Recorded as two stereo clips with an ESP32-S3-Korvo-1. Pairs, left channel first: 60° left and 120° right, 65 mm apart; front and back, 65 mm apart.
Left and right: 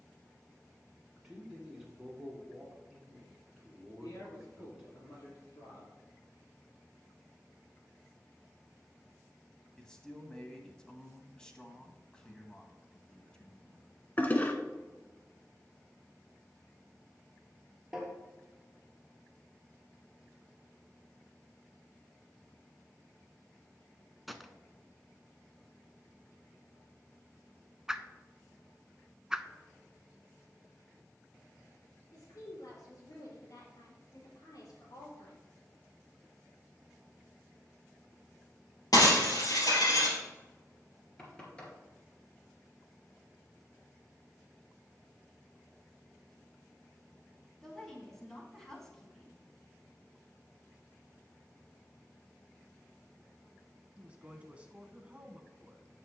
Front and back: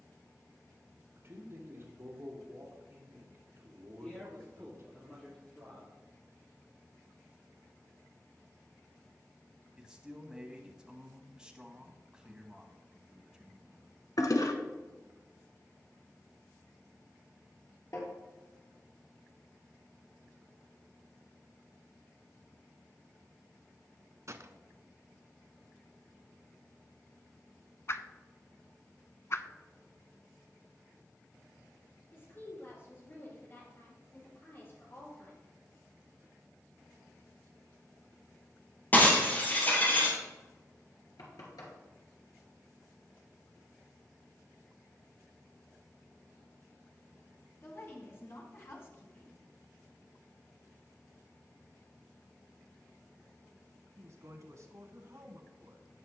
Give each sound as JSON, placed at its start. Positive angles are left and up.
{"t": 1.1, "sound": "a man speaking", "azimuth_deg": 155, "distance_m": 2.5}
{"t": 4.0, "sound": "a man speaking", "azimuth_deg": 75, "distance_m": 3.0}
{"t": 9.8, "sound": "a man speaking", "azimuth_deg": 120, "distance_m": 1.4}
{"t": 14.2, "sound": "a toilet flushing", "azimuth_deg": 0, "distance_m": 0.9}
{"t": 17.9, "sound": "tapping", "azimuth_deg": -40, "distance_m": 3.0}
{"t": 24.3, "sound": "a gunshot", "azimuth_deg": 150, "distance_m": 0.6}
{"t": 27.9, "sound": "a whoosh", "azimuth_deg": -45, "distance_m": 0.5}
{"t": 32.1, "sound": "a woman speaking", "azimuth_deg": 45, "distance_m": 3.5}
{"t": 38.9, "sound": "breaking glass", "azimuth_deg": 60, "distance_m": 3.0}
{"t": 41.2, "sound": "knocking", "azimuth_deg": -15, "distance_m": 2.5}
{"t": 47.6, "sound": "a woman speaking", "azimuth_deg": -20, "distance_m": 1.6}
{"t": 54.0, "sound": "a woman speaking", "azimuth_deg": 175, "distance_m": 1.4}